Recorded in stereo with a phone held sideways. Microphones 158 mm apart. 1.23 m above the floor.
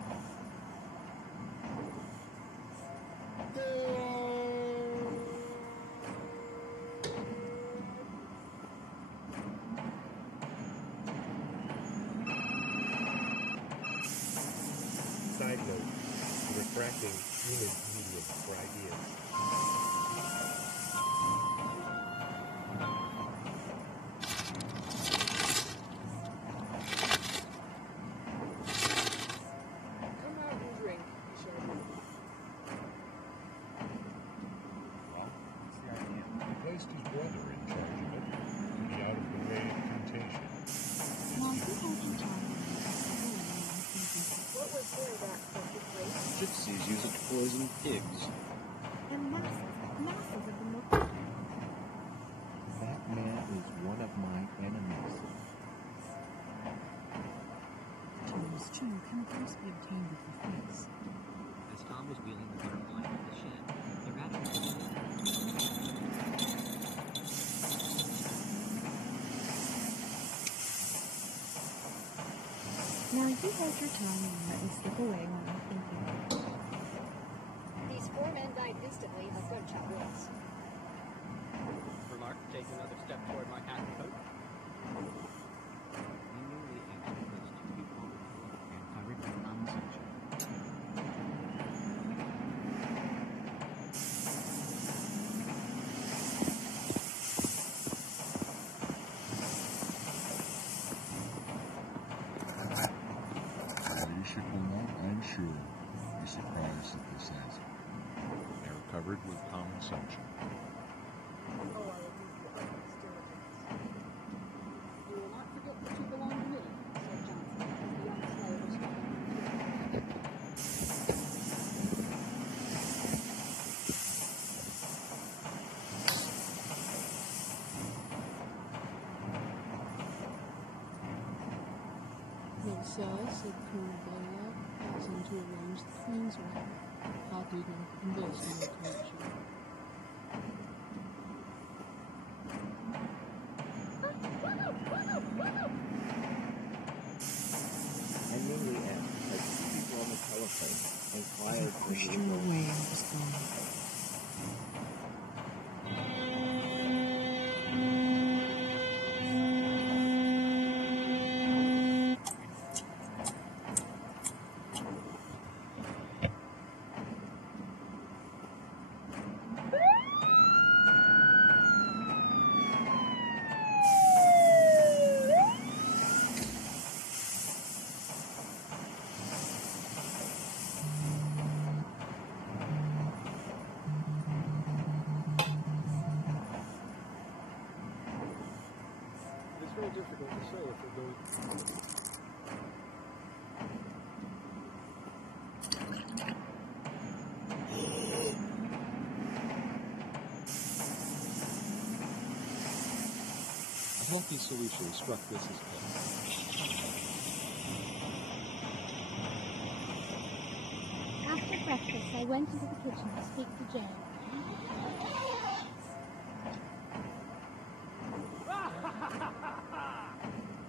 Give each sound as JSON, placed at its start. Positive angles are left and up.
{"t": 3.5, "sound": "a shout", "side_deg": 20}
{"t": 7.0, "sound": "a sliding door", "side_deg": -75}
{"t": 12.3, "sound": "typing on a keyboard", "side_deg": 10}
{"t": 15.3, "sound": "a man speaking", "side_deg": 85}
{"t": 19.3, "sound": "a flute", "side_deg": 35}
{"t": 24.2, "sound": "crumpling", "side_deg": -5}
{"t": 30.2, "sound": "a woman speaking", "side_deg": -85}
{"t": 35.1, "sound": "a man speaking", "side_deg": 60}
{"t": 36.5, "sound": "a man speaking", "side_deg": 75}
{"t": 41.4, "sound": "a woman speaking", "side_deg": 35}
{"t": 44.5, "sound": "a woman speaking", "side_deg": -20}
{"t": 46.3, "sound": "a man speaking", "side_deg": 75}
{"t": 49.1, "sound": "a woman speaking", "side_deg": 35}
{"t": 50.9, "sound": "a door slam", "side_deg": 10}
{"t": 52.8, "sound": "a man speaking", "side_deg": -65}
{"t": 58.2, "sound": "a woman speaking", "side_deg": -65}
{"t": 61.7, "sound": "a man speaking", "side_deg": 5}
{"t": 64.5, "sound": "a clink", "side_deg": 45}
{"t": 70.5, "sound": "a finger snap", "side_deg": 70}
{"t": 73.1, "sound": "a woman speaking", "side_deg": -55}
{"t": 76.3, "sound": "a sliding door", "side_deg": -35}
{"t": 77.9, "sound": "a woman speaking", "side_deg": -55}
{"t": 82.1, "sound": "a man speaking", "side_deg": -10}
{"t": 86.3, "sound": "a man speaking", "side_deg": 0}
{"t": 88.7, "sound": "a man speaking", "side_deg": 10}
{"t": 90.4, "sound": "scissors", "side_deg": -85}
{"t": 96.4, "sound": "footsteps", "side_deg": -50}
{"t": 102.4, "sound": "tearing paper", "side_deg": 20}
{"t": 103.9, "sound": "a man speaking", "side_deg": 85}
{"t": 108.6, "sound": "a man speaking", "side_deg": 10}
{"t": 111.7, "sound": "a woman speaking", "side_deg": -20}
{"t": 115.1, "sound": "a woman speaking", "side_deg": 30}
{"t": 119.7, "sound": "footsteps", "side_deg": -75}
{"t": 126.1, "sound": "a clap", "side_deg": -30}
{"t": 132.6, "sound": "a woman speaking", "side_deg": -30}
{"t": 138.4, "sound": "a baby crying", "side_deg": 80}
{"t": 144.0, "sound": "a scream", "side_deg": 40}
{"t": 148.3, "sound": "a man speaking", "side_deg": 60}
{"t": 151.5, "sound": "a woman speaking", "side_deg": 65}
{"t": 155.9, "sound": "a violin", "side_deg": -45}
{"t": 162.3, "sound": "dripping", "side_deg": 0}
{"t": 165.3, "sound": "a drawer", "side_deg": -45}
{"t": 169.7, "sound": "a siren", "side_deg": -80}
{"t": 176.4, "sound": "a door slam", "side_deg": 5}
{"t": 180.6, "sound": "a phone buzzing", "side_deg": -60}
{"t": 185.4, "sound": "tapping", "side_deg": -45}
{"t": 189.6, "sound": "a man speaking", "side_deg": 35}
{"t": 191.2, "sound": "a rattle", "side_deg": -20}
{"t": 195.6, "sound": "a splash", "side_deg": 65}
{"t": 197.7, "sound": "breathing", "side_deg": 15}
{"t": 204.0, "sound": "a man speaking", "side_deg": -35}
{"t": 206.2, "sound": "a bird", "side_deg": 50}
{"t": 211.2, "sound": "a woman speaking", "side_deg": -30}
{"t": 214.1, "sound": "a zipper", "side_deg": -40}
{"t": 218.5, "sound": "laughter", "side_deg": 0}